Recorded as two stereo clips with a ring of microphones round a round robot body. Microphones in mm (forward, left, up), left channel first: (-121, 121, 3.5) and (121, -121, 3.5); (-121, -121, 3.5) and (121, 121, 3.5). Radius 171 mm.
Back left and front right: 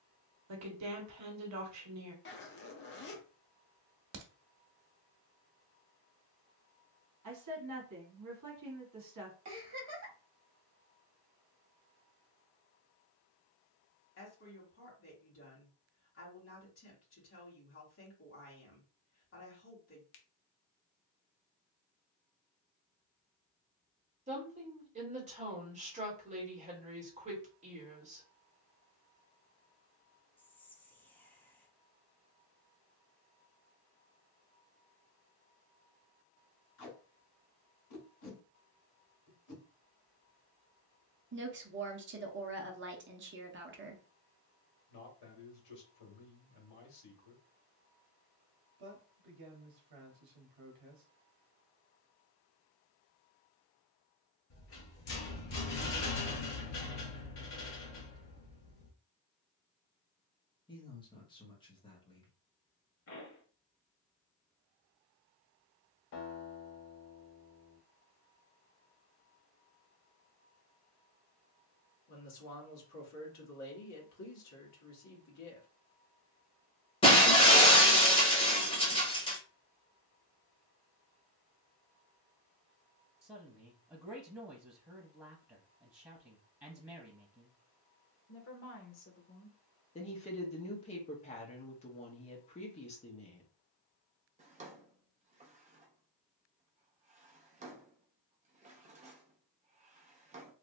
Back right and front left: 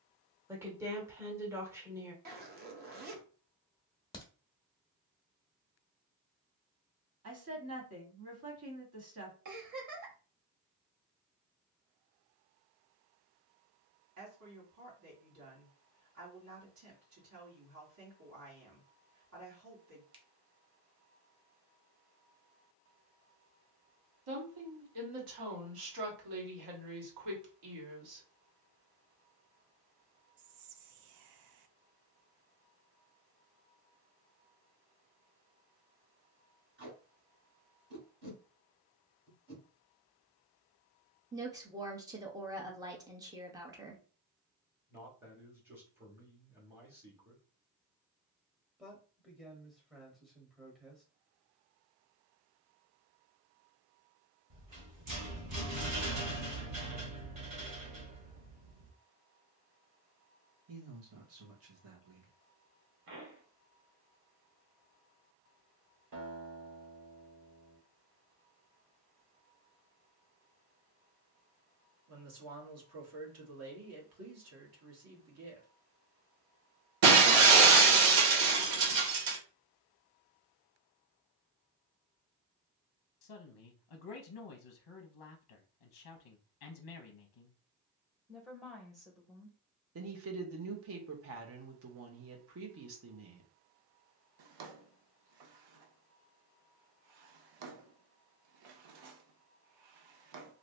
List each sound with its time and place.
0.5 s a woman speaking: 35° right, 1.1 m
2.2 s a zipper: 95° left, 0.8 m
4.1 s a crack: 60° right, 0.8 m
7.2 s a woman speaking: 5° right, 1.4 m
9.4 s a giggle: 5° left, 1.4 m
14.2 s a woman speaking: 80° left, 2.5 m
20.1 s a finger snap: 110° left, 0.6 m
24.3 s a woman speaking: 25° left, 1.6 m
30.4 s whispering: 50° left, 0.6 m
36.8 s tape being pulled: 105° left, 2 m
41.3 s a woman speaking: 25° right, 0.7 m
44.9 s a man speaking: 130° left, 1.8 m
48.8 s a man speaking: 45° right, 1.0 m
54.5 s a rattle: 90° left, 2.5 m
60.7 s a man speaking: 65° left, 1.3 m
63.1 s a pop: 85° left, 1.8 m
66.1 s a guitar: 90° left, 2 m
72.1 s a man speaking: 90° left, 1.7 m
77.0 s breaking glass: 60° left, 1.1 m
83.2 s a man speaking: 130° right, 0.6 m
88.3 s a woman speaking: 135° left, 1.0 m
90.0 s a woman speaking: 70° left, 0.8 m
94.4 s a drawer: 25° left, 0.7 m